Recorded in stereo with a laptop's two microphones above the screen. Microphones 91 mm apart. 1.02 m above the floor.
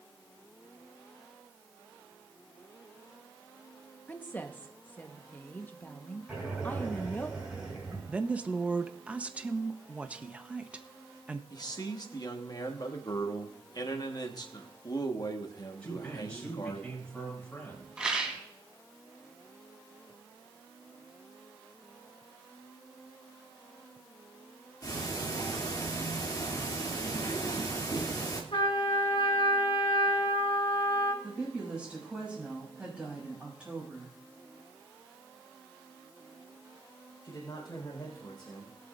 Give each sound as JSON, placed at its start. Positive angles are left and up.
{"t": 4.1, "sound": "a woman speaking", "side_deg": 20, "distance_m": 0.9}
{"t": 6.3, "sound": "breathing", "side_deg": -10, "distance_m": 6.5}
{"t": 8.1, "sound": "a woman speaking", "side_deg": -15, "distance_m": 0.6}
{"t": 11.5, "sound": "a man speaking", "side_deg": 45, "distance_m": 1.2}
{"t": 15.8, "sound": "a man speaking", "side_deg": 15, "distance_m": 6.5}
{"t": 18.0, "sound": "a rattle", "side_deg": -10, "distance_m": 3.0}
{"t": 24.8, "sound": "ticking", "side_deg": 45, "distance_m": 2.5}
{"t": 28.5, "sound": "a trumpet", "side_deg": 70, "distance_m": 2.0}
{"t": 31.2, "sound": "a woman speaking", "side_deg": -10, "distance_m": 6.5}
{"t": 37.2, "sound": "a man speaking", "side_deg": 40, "distance_m": 4.0}